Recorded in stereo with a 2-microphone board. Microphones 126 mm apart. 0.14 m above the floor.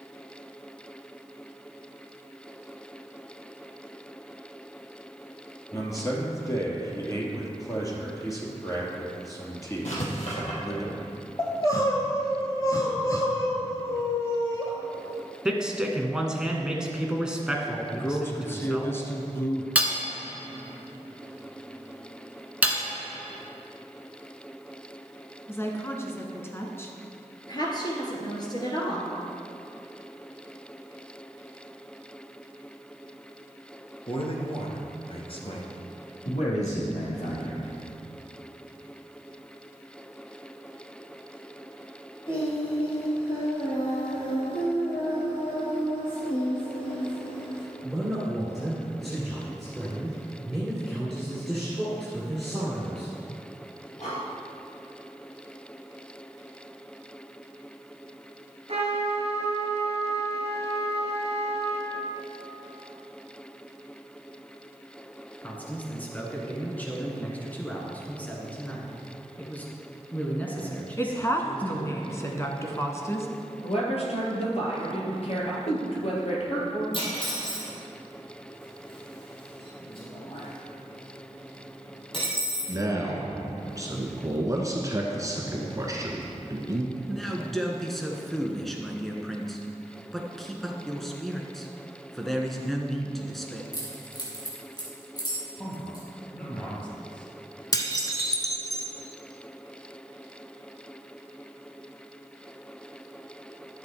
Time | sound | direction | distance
5.7 | a man speaking | 25° left (ahead or behind) | 3 m
9.8 | writing | 65° left (ahead or behind) | 3.5 m
11.4 | crying | 30° left (ahead or behind) | 1.6 m
15.4 | a man speaking | 5° right (ahead or behind) | 1.3 m
17.9 | a man speaking | 20° left (ahead or behind) | 1.5 m
19.8 | hammering | 10° right (ahead or behind) | 1.5 m
25.5 | a woman speaking | 20° left (ahead or behind) | 1.5 m
27.5 | a woman speaking | 35° left (ahead or behind) | 2.5 m
34.1 | a man speaking | 50° left (ahead or behind) | 1.9 m
36.2 | a man speaking | 65° left (ahead or behind) | 4.5 m
42.3 | singing | 40° left (ahead or behind) | 3 m
47.8 | a man speaking | centre (ahead or behind) | 3 m
54.0 | breathing | 65° left (ahead or behind) | 3.5 m
58.7 | a trumpet | 55° right (ahead or behind) | 2 m
65.4 | a man speaking | 10° left (ahead or behind) | 1.8 m
71.0 | a woman speaking | 25° left (ahead or behind) | 1.2 m
73.6 | a woman speaking | 55° left (ahead or behind) | 3.5 m
76.9 | cutlery clinking | 40° left (ahead or behind) | 3 m
82.7 | a man speaking | 25° right (ahead or behind) | 1.9 m
87.0 | a man speaking | centre (ahead or behind) | 1.4 m
93.7 | keys jangling | 30° left (ahead or behind) | 3 m
95.6 | a man speaking | 10° left (ahead or behind) | 3 m
97.7 | dishes clattering | 30° left (ahead or behind) | 1.0 m